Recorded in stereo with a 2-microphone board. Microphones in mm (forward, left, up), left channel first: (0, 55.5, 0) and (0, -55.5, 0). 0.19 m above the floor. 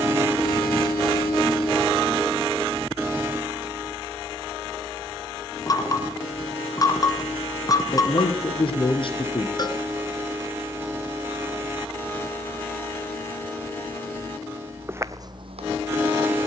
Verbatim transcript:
At night it was Mary's cottage.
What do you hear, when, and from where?
5.7 s knocking: 35° left (ahead or behind), 1.9 m
7.9 s a man speaking: 50° left (ahead or behind), 3 m
9.6 s a cowbell: 40° left (ahead or behind), 2 m
14.9 s footsteps: 20° right (ahead or behind), 0.7 m; by 16.2 s 60° right (ahead or behind), 0.6 m